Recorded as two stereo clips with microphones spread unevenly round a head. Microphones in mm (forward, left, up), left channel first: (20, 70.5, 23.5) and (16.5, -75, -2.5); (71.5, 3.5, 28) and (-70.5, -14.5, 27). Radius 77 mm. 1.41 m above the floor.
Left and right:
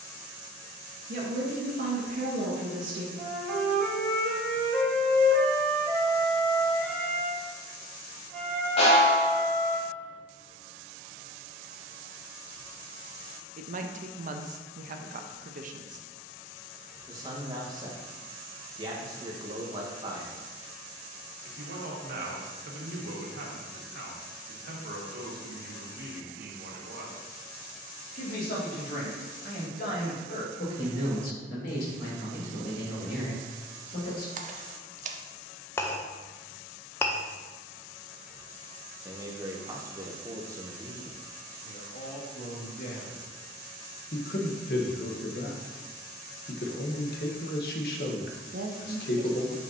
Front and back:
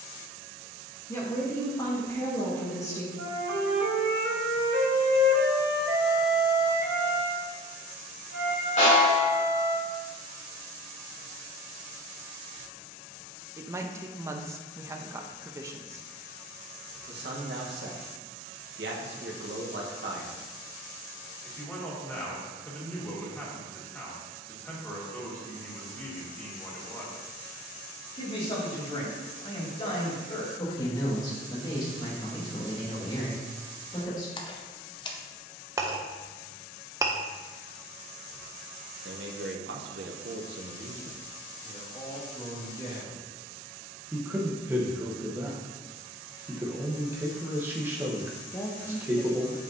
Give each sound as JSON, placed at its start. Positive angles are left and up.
{"t": 1.1, "sound": "a woman speaking", "azimuth_deg": -60, "distance_m": 1.2}
{"t": 3.2, "sound": "a flute", "azimuth_deg": 175, "distance_m": 1.2}
{"t": 8.8, "sound": "a snare drum", "azimuth_deg": 50, "distance_m": 3.0}
{"t": 13.6, "sound": "a woman speaking", "azimuth_deg": -105, "distance_m": 0.6}
{"t": 17.1, "sound": "a man speaking", "azimuth_deg": -160, "distance_m": 1.2}
{"t": 21.4, "sound": "a man speaking", "azimuth_deg": -70, "distance_m": 1.6}
{"t": 28.1, "sound": "a man speaking", "azimuth_deg": 60, "distance_m": 2.5}
{"t": 30.6, "sound": "a man speaking", "azimuth_deg": 70, "distance_m": 3.0}
{"t": 34.4, "sound": "a splash", "azimuth_deg": -50, "distance_m": 0.6}
{"t": 35.8, "sound": "a clink", "azimuth_deg": 130, "distance_m": 0.5}
{"t": 39.0, "sound": "a man speaking", "azimuth_deg": -165, "distance_m": 0.7}
{"t": 41.6, "sound": "a man speaking", "azimuth_deg": 65, "distance_m": 2.0}
{"t": 44.1, "sound": "a man speaking", "azimuth_deg": 110, "distance_m": 1.0}
{"t": 48.5, "sound": "a woman speaking", "azimuth_deg": -65, "distance_m": 0.9}